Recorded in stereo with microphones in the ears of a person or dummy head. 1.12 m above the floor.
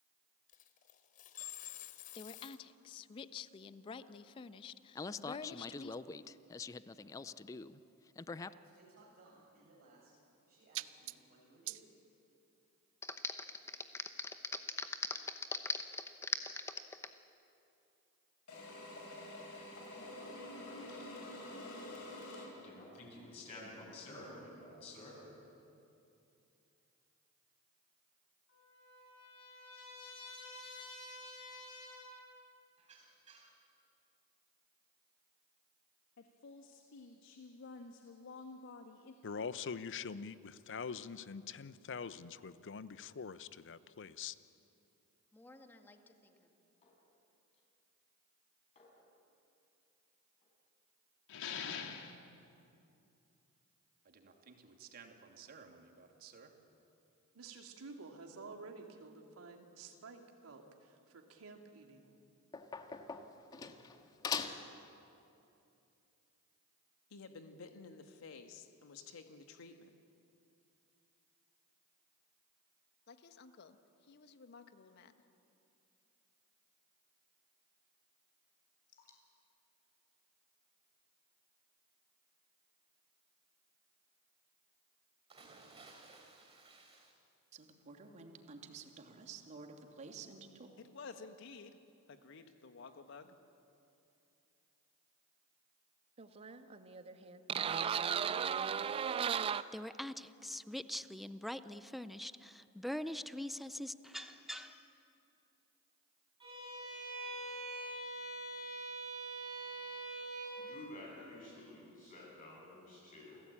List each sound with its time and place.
0.5 s a dropped coin: 50° left (ahead or behind), 1.4 m
2.1 s a woman speaking: 35° left (ahead or behind), 0.9 m
5.0 s a man speaking: 20° left (ahead or behind), 0.5 m
8.6 s a man speaking: 50° right (ahead or behind), 8 m
10.8 s a splash: 70° right (ahead or behind), 0.6 m
13.0 s a clap: 10° left (ahead or behind), 0.8 m
18.5 s a drill: 85° left, 6.5 m
22.6 s a man speaking: 40° left (ahead or behind), 10 m
28.5 s a trumpet: 75° left (ahead or behind), 9 m
32.8 s a squeak: 40° right (ahead or behind), 3.5 m
36.2 s a woman speaking: 65° left (ahead or behind), 1.4 m
39.2 s a man speaking: 60° left (ahead or behind), 0.7 m
45.3 s a woman speaking: 15° left (ahead or behind), 1.9 m
46.8 s a clink: 40° left (ahead or behind), 5.5 m
51.3 s a door slam: 80° left, 1.8 m
54.0 s a man speaking: 50° right (ahead or behind), 2.5 m
57.4 s a woman speaking: 80° right, 2.5 m
62.5 s knocking: 25° left (ahead or behind), 1.3 m
67.1 s a woman speaking: 75° left (ahead or behind), 1.4 m
73.1 s a woman speaking: 65° left (ahead or behind), 1.3 m
78.9 s dripping: 50° left (ahead or behind), 4.5 m
85.3 s a splash: 30° right (ahead or behind), 2.5 m
87.5 s a woman speaking: 35° right (ahead or behind), 2.5 m
90.8 s a man speaking: 65° left (ahead or behind), 1.5 m
96.2 s a woman speaking: 30° right (ahead or behind), 1.6 m
97.5 s a zipper: 25° right (ahead or behind), 0.5 m
99.7 s a woman speaking: centre (ahead or behind), 0.6 m
104.0 s a squeak: centre (ahead or behind), 1.0 m
106.4 s a violin: 30° right (ahead or behind), 8.5 m
110.6 s a man speaking: 45° left (ahead or behind), 9.5 m